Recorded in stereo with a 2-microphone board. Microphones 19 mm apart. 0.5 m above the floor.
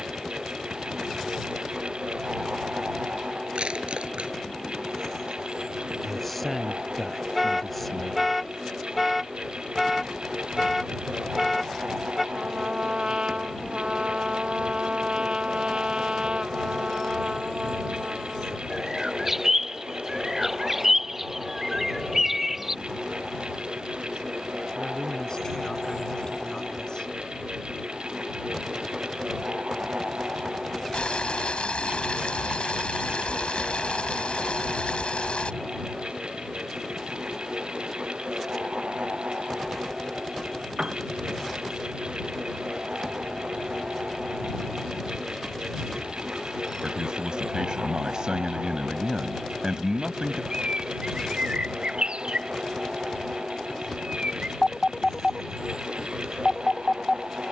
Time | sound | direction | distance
3.5 | crushing | 65° right (ahead or behind) | ?
6.0 | a man speaking | 10° left (ahead or behind) | ?
7.3 | an alarm | 5° left (ahead or behind) | ?
12.3 | a trumpet | 55° right (ahead or behind) | ?
18.7 | a bird | 15° right (ahead or behind) | ?
24.8 | a man speaking | 45° left (ahead or behind) | ?
30.9 | boiling | 80° left | ?
40.8 | a piano | 45° right (ahead or behind) | ?
46.8 | a man speaking | 40° right (ahead or behind) | ?
50.5 | a bird | 60° right (ahead or behind) | ?
54.6 | a phone ringing | 20° left (ahead or behind) | ?